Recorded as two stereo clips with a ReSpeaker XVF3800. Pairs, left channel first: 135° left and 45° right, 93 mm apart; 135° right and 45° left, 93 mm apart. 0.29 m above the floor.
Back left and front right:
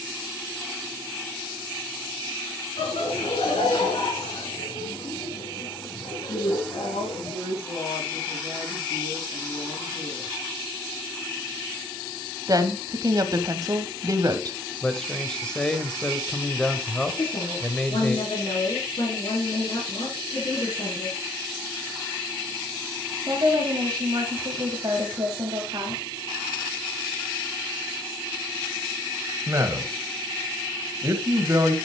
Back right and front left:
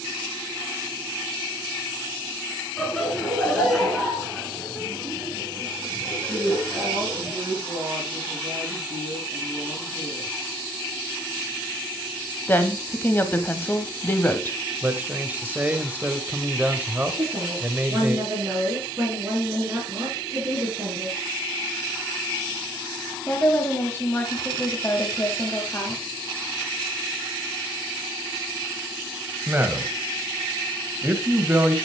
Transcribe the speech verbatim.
It is tall and very broad with a rounded bill and long hair. Then, picking up the pencil, they wrote. But strange to say, instead of coming down to help, they made one never knows when one may not want to be defended. Never was a nation more completely devoted to a single cause. Madam, if you value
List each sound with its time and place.
2.8 s laughter: 135° left, 4 m
6.3 s a woman speaking: 95° left, 6 m
12.5 s a woman speaking: 75° right, 1.3 m
14.8 s a man speaking: 65° left, 1.1 m
17.2 s a woman speaking: 105° left, 5 m
23.3 s a woman speaking: 75° right, 2 m
29.5 s a man speaking: 10° right, 1.8 m